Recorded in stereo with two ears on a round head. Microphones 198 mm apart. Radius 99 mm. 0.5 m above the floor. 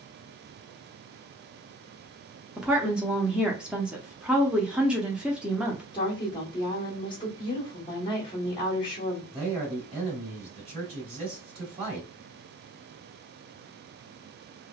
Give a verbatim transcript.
Apartments along here expensive. Probably one hundred fifty a month. Dorothy thought the island must look beautiful by night from the outer shore. They are the enemies the church exists to fight.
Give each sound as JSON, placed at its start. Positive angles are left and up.
{"t": 2.6, "sound": "a woman speaking", "side_deg": -5, "distance_m": 0.7}
{"t": 5.9, "sound": "a woman speaking", "side_deg": 20, "distance_m": 1.4}
{"t": 9.3, "sound": "a man speaking", "side_deg": -30, "distance_m": 2.0}